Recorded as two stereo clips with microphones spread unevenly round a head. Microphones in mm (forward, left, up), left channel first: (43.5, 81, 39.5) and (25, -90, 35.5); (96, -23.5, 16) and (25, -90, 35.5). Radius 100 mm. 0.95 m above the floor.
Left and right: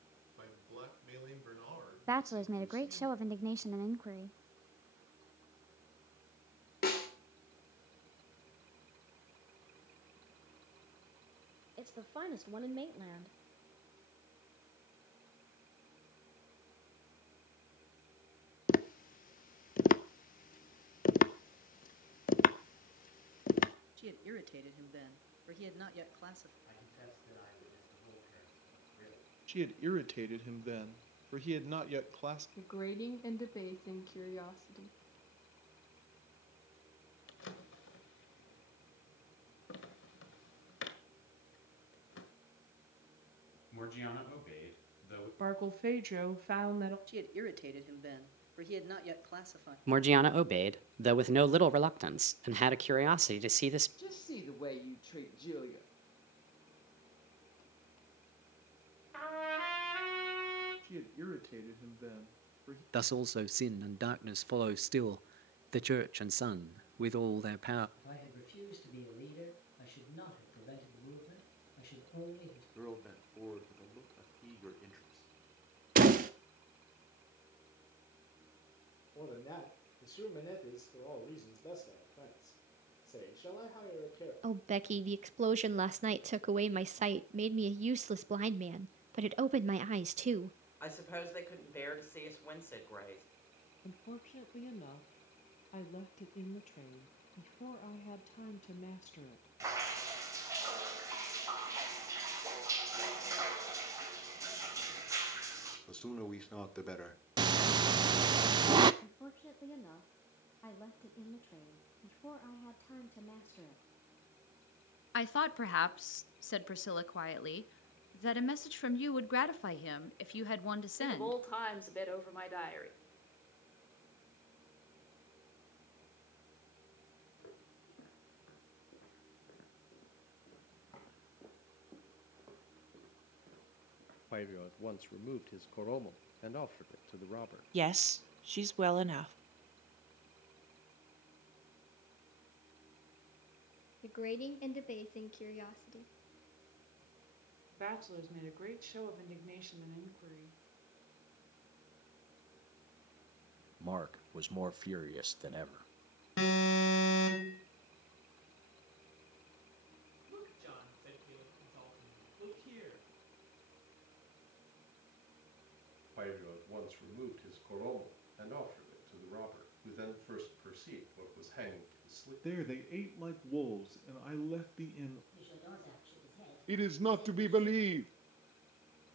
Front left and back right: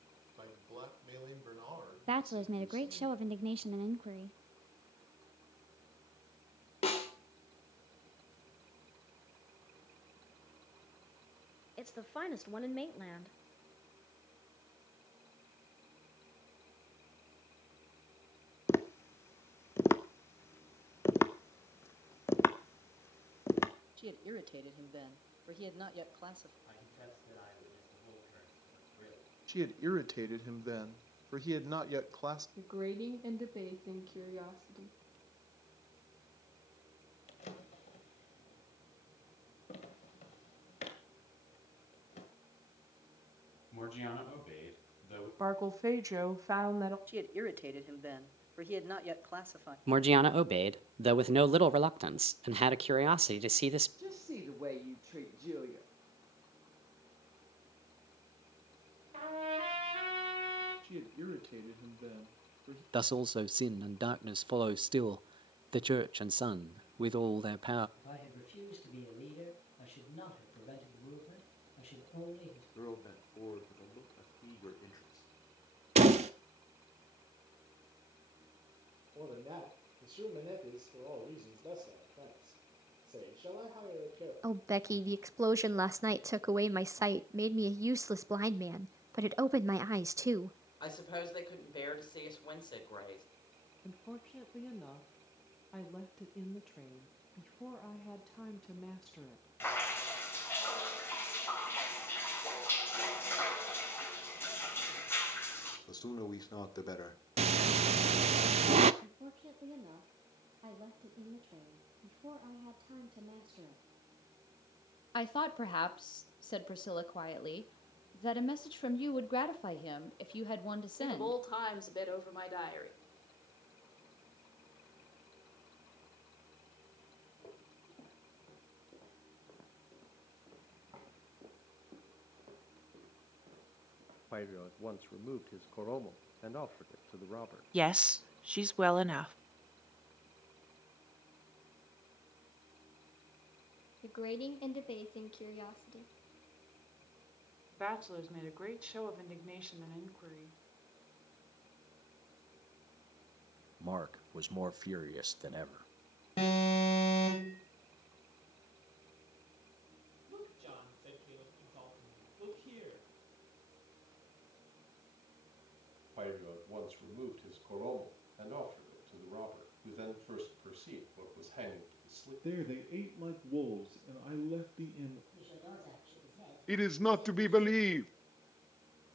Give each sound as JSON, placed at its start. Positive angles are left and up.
{"t": 0.4, "sound": "a man speaking", "azimuth_deg": -100, "distance_m": 4.0}
{"t": 2.1, "sound": "a woman speaking", "azimuth_deg": -165, "distance_m": 0.6}
{"t": 6.8, "sound": "a snare drum", "azimuth_deg": 55, "distance_m": 4.0}
{"t": 11.8, "sound": "a woman speaking", "azimuth_deg": -35, "distance_m": 1.0}
{"t": 18.7, "sound": "tapping", "azimuth_deg": 85, "distance_m": 0.5}
{"t": 24.0, "sound": "a man speaking", "azimuth_deg": -100, "distance_m": 1.4}
{"t": 26.7, "sound": "a man speaking", "azimuth_deg": 50, "distance_m": 9.5}
{"t": 29.5, "sound": "a man speaking", "azimuth_deg": -90, "distance_m": 1.1}
{"t": 32.6, "sound": "a woman speaking", "azimuth_deg": 155, "distance_m": 1.4}
{"t": 37.3, "sound": "a drawer", "azimuth_deg": 80, "distance_m": 1.6}
{"t": 43.7, "sound": "a man speaking", "azimuth_deg": 60, "distance_m": 6.0}
{"t": 45.4, "sound": "a woman speaking", "azimuth_deg": -80, "distance_m": 1.3}
{"t": 47.1, "sound": "a man speaking", "azimuth_deg": -65, "distance_m": 1.8}
{"t": 49.9, "sound": "a man speaking", "azimuth_deg": -135, "distance_m": 0.6}
{"t": 54.0, "sound": "a woman speaking", "azimuth_deg": 150, "distance_m": 1.4}
{"t": 59.1, "sound": "a trumpet", "azimuth_deg": 170, "distance_m": 4.5}
{"t": 60.8, "sound": "a man speaking", "azimuth_deg": -170, "distance_m": 1.7}
{"t": 62.9, "sound": "a man speaking", "azimuth_deg": -100, "distance_m": 0.5}
{"t": 68.0, "sound": "a man speaking", "azimuth_deg": 55, "distance_m": 7.0}
{"t": 72.8, "sound": "a man speaking", "azimuth_deg": -5, "distance_m": 2.5}
{"t": 76.0, "sound": "a door slam", "azimuth_deg": -145, "distance_m": 1.1}
{"t": 79.2, "sound": "a man speaking", "azimuth_deg": 155, "distance_m": 3.0}
{"t": 84.4, "sound": "a woman speaking", "azimuth_deg": -80, "distance_m": 0.6}
{"t": 90.8, "sound": "a woman speaking", "azimuth_deg": 5, "distance_m": 4.5}
{"t": 93.8, "sound": "a woman speaking", "azimuth_deg": 120, "distance_m": 1.3}
{"t": 99.6, "sound": "dripping", "azimuth_deg": -25, "distance_m": 4.5}
{"t": 105.9, "sound": "a man speaking", "azimuth_deg": 0, "distance_m": 2.5}
{"t": 107.4, "sound": "breathing", "azimuth_deg": -160, "distance_m": 0.5}
{"t": 109.0, "sound": "a woman speaking", "azimuth_deg": 165, "distance_m": 1.6}
{"t": 115.1, "sound": "a woman speaking", "azimuth_deg": 90, "distance_m": 0.7}
{"t": 121.0, "sound": "a woman speaking", "azimuth_deg": 5, "distance_m": 3.0}
{"t": 127.4, "sound": "footsteps", "azimuth_deg": 110, "distance_m": 5.5}
{"t": 134.3, "sound": "a man speaking", "azimuth_deg": 95, "distance_m": 0.6}
{"t": 137.7, "sound": "a woman speaking", "azimuth_deg": -50, "distance_m": 0.6}
{"t": 144.0, "sound": "a woman speaking", "azimuth_deg": 45, "distance_m": 1.7}
{"t": 147.7, "sound": "a woman speaking", "azimuth_deg": -60, "distance_m": 3.0}
{"t": 153.8, "sound": "a man speaking", "azimuth_deg": -130, "distance_m": 0.6}
{"t": 156.4, "sound": "an alarm", "azimuth_deg": 90, "distance_m": 4.0}
{"t": 160.3, "sound": "a woman speaking", "azimuth_deg": -135, "distance_m": 5.0}
{"t": 166.2, "sound": "a man speaking", "azimuth_deg": -140, "distance_m": 6.5}
{"t": 172.4, "sound": "a man speaking", "azimuth_deg": 175, "distance_m": 1.5}
{"t": 175.3, "sound": "a woman speaking", "azimuth_deg": 140, "distance_m": 6.0}
{"t": 176.7, "sound": "a man speaking", "azimuth_deg": -40, "distance_m": 0.7}